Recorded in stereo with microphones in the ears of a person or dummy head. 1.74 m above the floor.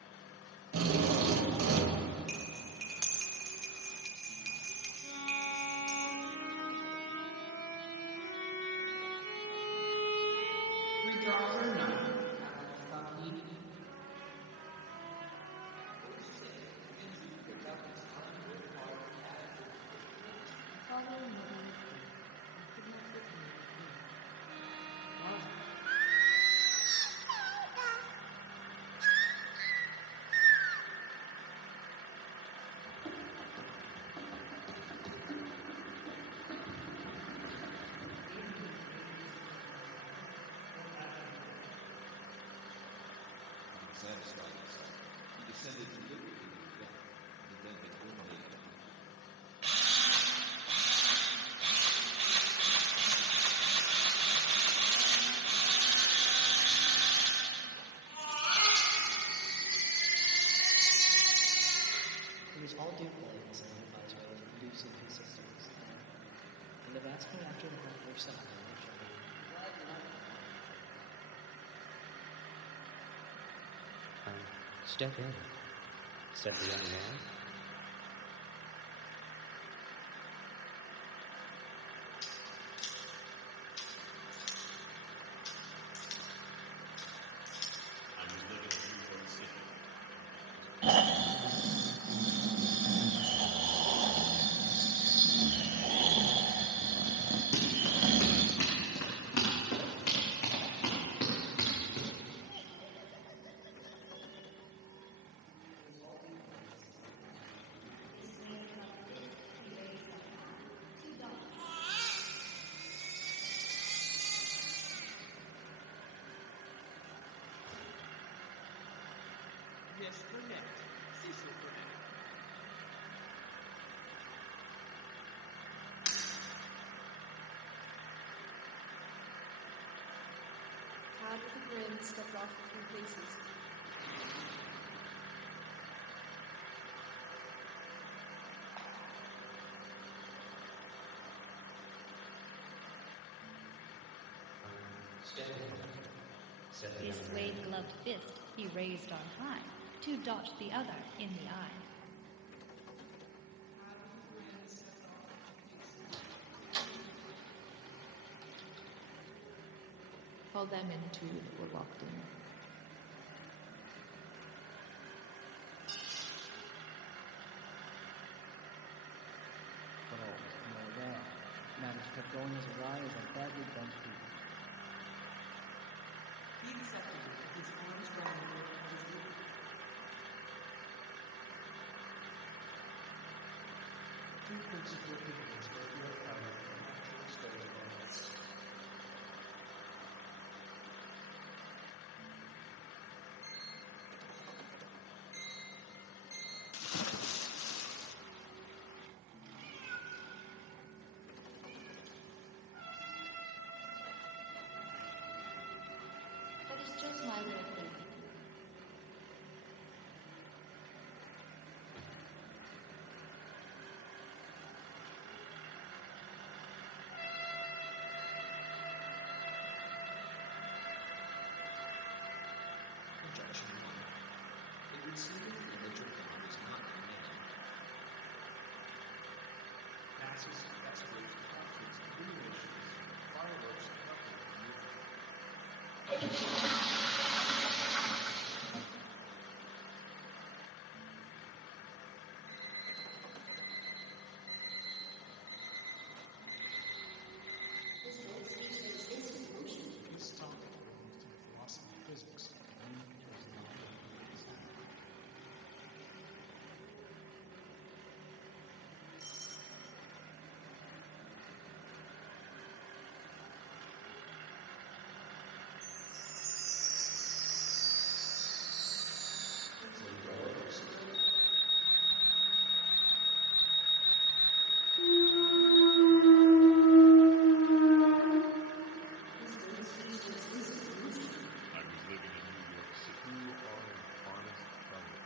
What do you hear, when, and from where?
0.7 s a drill: 80° right, 1.6 m
2.3 s cutlery clinking: centre (ahead or behind), 1.6 m
5.0 s a violin: 20° left (ahead or behind), 4.5 m
11.0 s a woman speaking: 25° right (ahead or behind), 3 m
13.8 s a trumpet: 55° right (ahead or behind), 3.5 m
16.0 s a woman speaking: 20° right (ahead or behind), 5.5 m
20.7 s a woman speaking: 50° left (ahead or behind), 0.9 m
24.5 s a violin: 30° right (ahead or behind), 0.9 m
25.9 s singing: 50° right (ahead or behind), 0.5 m
32.9 s running footsteps: 10° right (ahead or behind), 3 m; by 38.2 s 5° left (ahead or behind), 7.5 m
38.3 s a woman speaking: 30° right (ahead or behind), 4.5 m
43.7 s a man speaking: 30° right (ahead or behind), 1.1 m
49.6 s a drill: 30° right (ahead or behind), 3.5 m
58.1 s a baby crying: 25° left (ahead or behind), 6 m
62.5 s a man speaking: 40° right (ahead or behind), 1.4 m
69.4 s a man speaking: 20° left (ahead or behind), 3 m
74.3 s a man speaking: 35° right (ahead or behind), 0.6 m
76.5 s breathing: 10° left (ahead or behind), 2.5 m
82.2 s scissors: 55° left (ahead or behind), 1.7 m
88.2 s a man speaking: 75° right (ahead or behind), 2.5 m
90.8 s snoring: 45° right (ahead or behind), 0.7 m
97.5 s running footsteps: 60° left (ahead or behind), 3.5 m; by 102.1 s 50° left (ahead or behind), 5.5 m
102.4 s laughter: 20° left (ahead or behind), 1.6 m
105.8 s a man speaking: 20° left (ahead or behind), 5.5 m
108.1 s a woman speaking: 50° left (ahead or behind), 6 m
111.5 s a baby crying: 25° right (ahead or behind), 0.8 m
117.6 s a gunshot: 10° right (ahead or behind), 3.5 m
119.9 s a woman speaking: 60° left (ahead or behind), 0.8 m
126.1 s breaking glass: 65° left (ahead or behind), 3 m
131.1 s a woman speaking: 20° right (ahead or behind), 0.8 m
133.8 s a whoosh: 50° left (ahead or behind), 4 m
138.8 s a camera shutter: 10° right (ahead or behind), 3.5 m
144.6 s a man speaking: centre (ahead or behind), 4.5 m
147.0 s a woman speaking: 35° right (ahead or behind), 0.7 m
153.8 s a woman speaking: 55° left (ahead or behind), 3 m
156.1 s a sliding door: 20° right (ahead or behind), 0.5 m
160.5 s a woman speaking: 50° right (ahead or behind), 0.6 m
165.9 s dishes clattering: 35° right (ahead or behind), 4 m
170.1 s a man speaking: 25° right (ahead or behind), 0.8 m
176.6 s a woman speaking: 75° left (ahead or behind), 1.5 m
178.2 s a clink: 25° right (ahead or behind), 1.2 m
184.4 s a man speaking: 5° right (ahead or behind), 1.6 m
188.0 s cutlery clinking: 20° left (ahead or behind), 3.5 m
193.4 s a clink: 15° left (ahead or behind), 5 m
196.7 s a splash: 75° left (ahead or behind), 0.5 m
199.5 s a cat meowing: 70° right (ahead or behind), 2.5 m
202.7 s a trumpet: 85° right, 3.5 m
206.7 s a woman speaking: 25° right (ahead or behind), 1.7 m
211.9 s a drawer: 5° left (ahead or behind), 1.1 m
217.1 s a trumpet: 40° left (ahead or behind), 1.1 m
223.2 s a man speaking: 60° left (ahead or behind), 1.5 m
230.2 s a man speaking: 70° right (ahead or behind), 1.8 m
236.1 s a toilet flushing: 5° left (ahead or behind), 0.7 m
242.5 s an alarm clock: 10° left (ahead or behind), 1.0 m
247.9 s a woman speaking: 30° right (ahead or behind), 4 m
250.0 s a man speaking: 70° left (ahead or behind), 1.2 m
253.1 s a man speaking: 40° right (ahead or behind), 4.5 m
259.2 s a doorbell: 25° left (ahead or behind), 1.7 m
265.8 s a chime: 55° right (ahead or behind), 1.4 m
269.8 s a man speaking: centre (ahead or behind), 5.5 m
271.1 s an alarm: 30° left (ahead or behind), 0.8 m
275.0 s a clunk: 65° left (ahead or behind), 1.1 m
279.3 s a woman speaking: 70° left (ahead or behind), 3.5 m
281.7 s a man speaking: 45° right (ahead or behind), 0.9 m
283.2 s a man speaking: 20° left (ahead or behind), 0.7 m